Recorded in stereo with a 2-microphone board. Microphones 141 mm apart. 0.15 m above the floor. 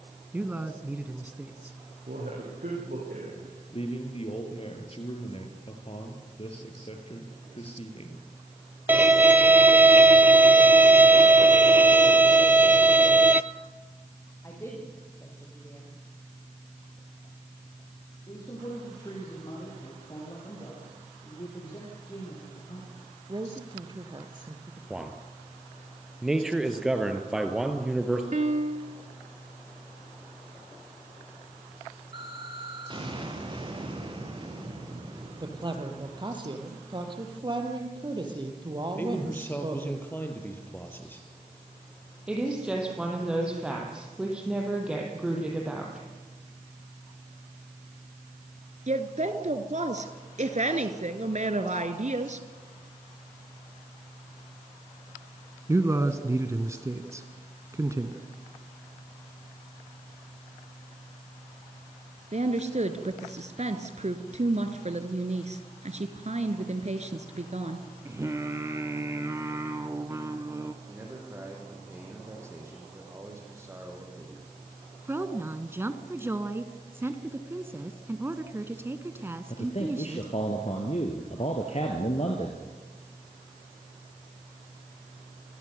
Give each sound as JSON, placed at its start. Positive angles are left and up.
{"t": 0.3, "sound": "a man speaking", "side_deg": -10, "distance_m": 1.6}
{"t": 2.1, "sound": "a man speaking", "side_deg": -80, "distance_m": 8.0}
{"t": 3.7, "sound": "a man speaking", "side_deg": 45, "distance_m": 4.0}
{"t": 8.9, "sound": "a violin", "side_deg": -15, "distance_m": 0.6}
{"t": 14.4, "sound": "a woman speaking", "side_deg": 20, "distance_m": 8.0}
{"t": 18.3, "sound": "a man speaking", "side_deg": 30, "distance_m": 8.5}
{"t": 23.3, "sound": "a woman speaking", "side_deg": -30, "distance_m": 2.5}
{"t": 24.9, "sound": "a man speaking", "side_deg": -5, "distance_m": 2.5}
{"t": 28.3, "sound": "a piano", "side_deg": -55, "distance_m": 0.6}
{"t": 32.1, "sound": "an explosion", "side_deg": -35, "distance_m": 5.0}
{"t": 35.4, "sound": "a man speaking", "side_deg": -35, "distance_m": 4.0}
{"t": 38.9, "sound": "a man speaking", "side_deg": 15, "distance_m": 4.0}
{"t": 42.3, "sound": "a woman speaking", "side_deg": -5, "distance_m": 5.5}
{"t": 48.9, "sound": "a woman speaking", "side_deg": -60, "distance_m": 2.0}
{"t": 55.7, "sound": "a man speaking", "side_deg": -20, "distance_m": 1.6}
{"t": 62.3, "sound": "a woman speaking", "side_deg": -55, "distance_m": 2.0}
{"t": 68.0, "sound": "singing", "side_deg": -20, "distance_m": 1.2}
{"t": 70.8, "sound": "a man speaking", "side_deg": -20, "distance_m": 6.5}
{"t": 75.1, "sound": "a woman speaking", "side_deg": -15, "distance_m": 1.4}
{"t": 79.5, "sound": "a man speaking", "side_deg": 50, "distance_m": 2.5}